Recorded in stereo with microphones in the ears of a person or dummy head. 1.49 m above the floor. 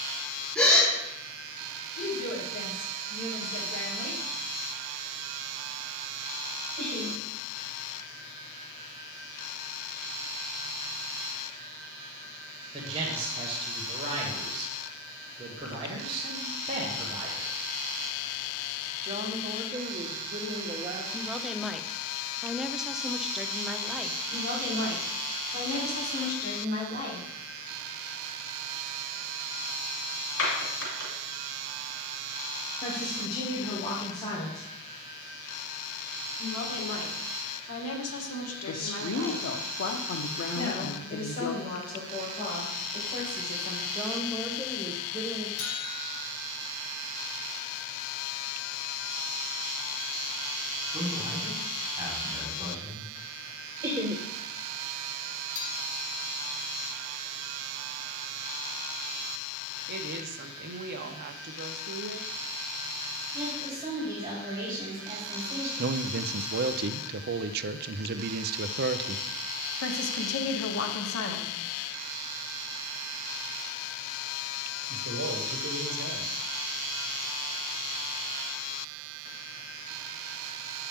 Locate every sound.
0.6 s a gasp: 5° left (ahead or behind), 1.7 m
2.0 s a woman speaking: 60° left (ahead or behind), 3.5 m
6.8 s laughter: 30° left (ahead or behind), 4 m
12.7 s a man speaking: 25° right (ahead or behind), 1.2 m
19.0 s a woman speaking: 30° right (ahead or behind), 1.8 m
21.1 s a woman speaking: centre (ahead or behind), 0.5 m
24.3 s a woman speaking: 25° left (ahead or behind), 4.5 m
30.4 s a clap: 85° left, 4 m
32.8 s a woman speaking: 25° left (ahead or behind), 2 m
36.4 s a woman speaking: 85° left, 1.8 m
38.7 s a woman speaking: 60° left (ahead or behind), 0.8 m
40.5 s a woman speaking: 25° left (ahead or behind), 4.5 m
43.9 s a woman speaking: 15° right (ahead or behind), 0.8 m
45.6 s a buzzer: 75° left (ahead or behind), 3 m
50.9 s a man speaking: 20° right (ahead or behind), 4 m
53.8 s laughter: 25° right (ahead or behind), 0.9 m
55.5 s a bell: 45° left (ahead or behind), 0.8 m
59.9 s a woman speaking: 55° right (ahead or behind), 0.8 m
63.3 s a woman speaking: 25° right (ahead or behind), 3 m
65.8 s a man speaking: 50° right (ahead or behind), 0.5 m
69.8 s a woman speaking: 80° left, 1.3 m
74.9 s a man speaking: 65° right (ahead or behind), 1.3 m